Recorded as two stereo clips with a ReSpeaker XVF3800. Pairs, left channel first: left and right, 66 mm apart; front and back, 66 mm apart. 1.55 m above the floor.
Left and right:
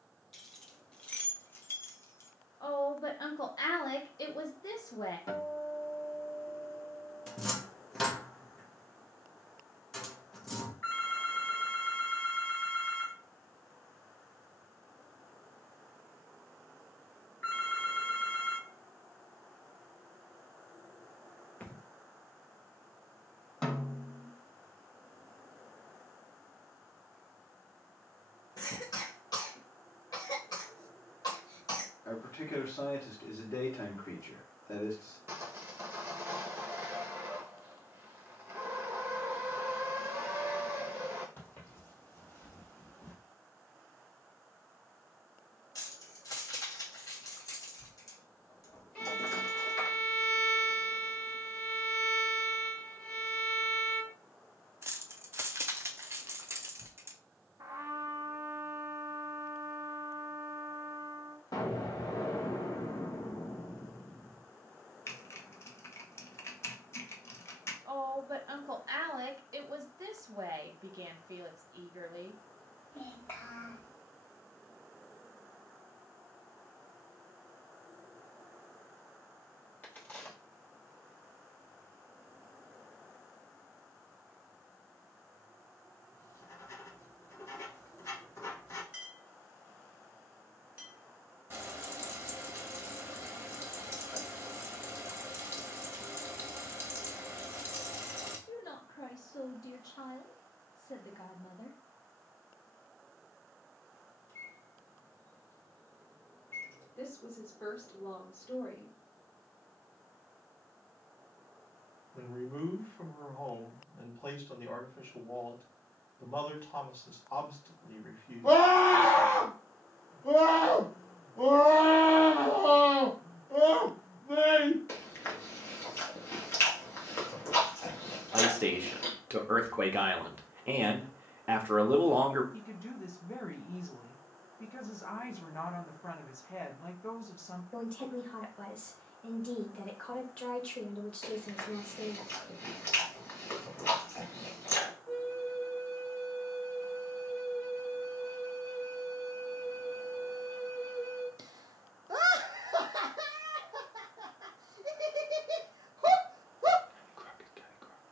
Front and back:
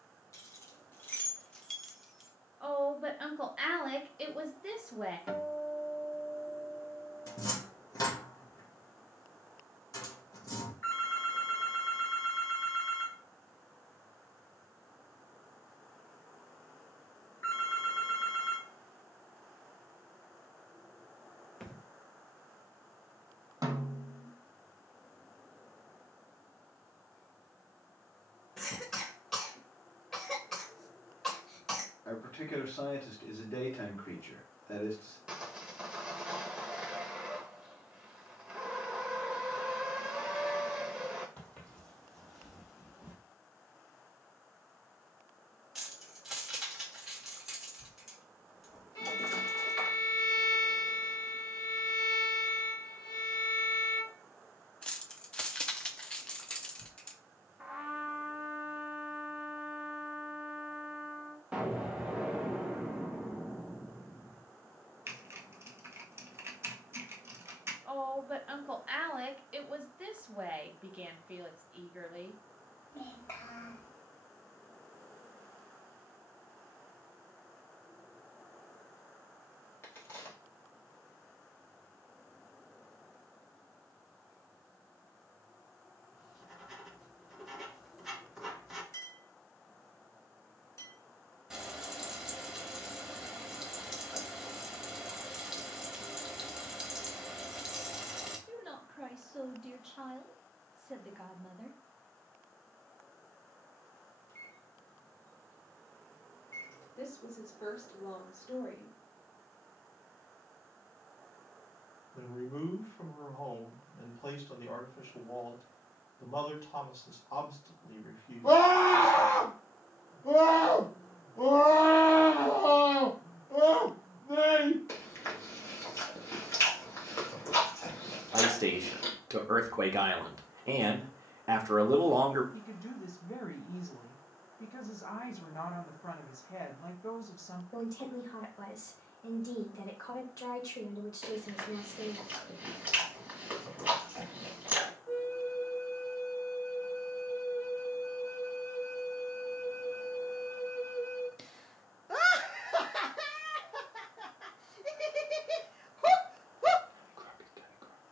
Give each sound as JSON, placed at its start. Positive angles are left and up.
{"t": 0.3, "sound": "keys jangling", "azimuth_deg": 5, "distance_m": 1.0}
{"t": 2.6, "sound": "a woman speaking", "azimuth_deg": 105, "distance_m": 0.6}
{"t": 5.3, "sound": "a guitar", "azimuth_deg": 100, "distance_m": 1.4}
{"t": 7.3, "sound": "a cupboard door", "azimuth_deg": 5, "distance_m": 1.0}
{"t": 10.8, "sound": "a phone ringing", "azimuth_deg": 35, "distance_m": 1.8}
{"t": 21.6, "sound": "a thud", "azimuth_deg": 70, "distance_m": 0.9}
{"t": 23.6, "sound": "a snare drum", "azimuth_deg": 165, "distance_m": 1.0}
{"t": 28.6, "sound": "a cough", "azimuth_deg": 85, "distance_m": 1.5}
{"t": 32.0, "sound": "a man speaking", "azimuth_deg": 45, "distance_m": 1.5}
{"t": 35.3, "sound": "sawing", "azimuth_deg": -115, "distance_m": 0.9}
{"t": 41.4, "sound": "footsteps", "azimuth_deg": 50, "distance_m": 2.0}
{"t": 45.8, "sound": "keys jangling", "azimuth_deg": 95, "distance_m": 1.5}
{"t": 49.0, "sound": "a violin", "azimuth_deg": 20, "distance_m": 1.5}
{"t": 54.8, "sound": "keys jangling", "azimuth_deg": -70, "distance_m": 0.5}
{"t": 57.6, "sound": "a trumpet", "azimuth_deg": -105, "distance_m": 0.6}
{"t": 61.5, "sound": "an explosion", "azimuth_deg": 105, "distance_m": 0.9}
{"t": 65.1, "sound": "typing on a keyboard", "azimuth_deg": 135, "distance_m": 0.6}
{"t": 67.8, "sound": "a woman speaking", "azimuth_deg": -110, "distance_m": 0.9}
{"t": 72.9, "sound": "a child speaking", "azimuth_deg": 45, "distance_m": 2.0}
{"t": 79.8, "sound": "a crack", "azimuth_deg": 35, "distance_m": 1.4}
{"t": 86.1, "sound": "writing", "azimuth_deg": 95, "distance_m": 1.1}
{"t": 88.9, "sound": "a clink", "azimuth_deg": -25, "distance_m": 1.4}
{"t": 91.5, "sound": "frying", "azimuth_deg": -100, "distance_m": 1.0}
{"t": 98.5, "sound": "a woman speaking", "azimuth_deg": 95, "distance_m": 1.2}
{"t": 104.3, "sound": "a microwave", "azimuth_deg": 40, "distance_m": 1.9}
{"t": 107.0, "sound": "a woman speaking", "azimuth_deg": 30, "distance_m": 1.5}
{"t": 112.1, "sound": "a man speaking", "azimuth_deg": 35, "distance_m": 1.9}
{"t": 118.4, "sound": "a scream", "azimuth_deg": 45, "distance_m": 2.0}
{"t": 124.9, "sound": "chewing", "azimuth_deg": 40, "distance_m": 1.3}
{"t": 128.3, "sound": "a man speaking", "azimuth_deg": -145, "distance_m": 0.8}
{"t": 132.5, "sound": "a woman speaking", "azimuth_deg": 40, "distance_m": 1.1}
{"t": 137.7, "sound": "a woman speaking", "azimuth_deg": 20, "distance_m": 1.5}
{"t": 141.2, "sound": "chewing", "azimuth_deg": 125, "distance_m": 1.9}
{"t": 145.1, "sound": "a flute", "azimuth_deg": 30, "distance_m": 1.8}
{"t": 151.4, "sound": "laughter", "azimuth_deg": -85, "distance_m": 0.5}
{"t": 156.9, "sound": "whispering", "azimuth_deg": -175, "distance_m": 0.9}